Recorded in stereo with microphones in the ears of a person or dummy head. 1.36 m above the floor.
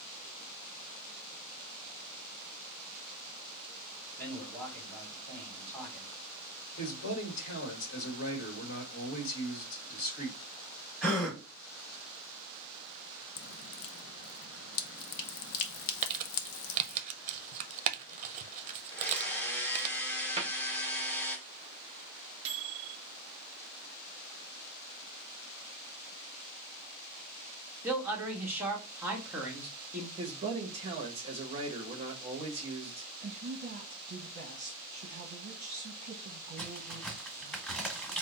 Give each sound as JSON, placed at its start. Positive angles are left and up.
{"t": 4.2, "sound": "a man speaking", "side_deg": 5, "distance_m": 1.9}
{"t": 6.8, "sound": "a man speaking", "side_deg": 60, "distance_m": 1.6}
{"t": 11.0, "sound": "a gasp", "side_deg": 5, "distance_m": 2.0}
{"t": 13.4, "sound": "dripping", "side_deg": 60, "distance_m": 0.7}
{"t": 16.0, "sound": "crumpling", "side_deg": -35, "distance_m": 0.5}
{"t": 18.9, "sound": "a blender", "side_deg": 10, "distance_m": 1.3}
{"t": 20.4, "sound": "a cupboard door", "side_deg": -30, "distance_m": 1.0}
{"t": 22.4, "sound": "a microwave", "side_deg": -25, "distance_m": 0.6}
{"t": 27.8, "sound": "a man speaking", "side_deg": -10, "distance_m": 1.4}
{"t": 30.2, "sound": "a man speaking", "side_deg": -35, "distance_m": 1.2}
{"t": 33.2, "sound": "a woman speaking", "side_deg": -50, "distance_m": 1.3}
{"t": 36.6, "sound": "a crack", "side_deg": 5, "distance_m": 2.0}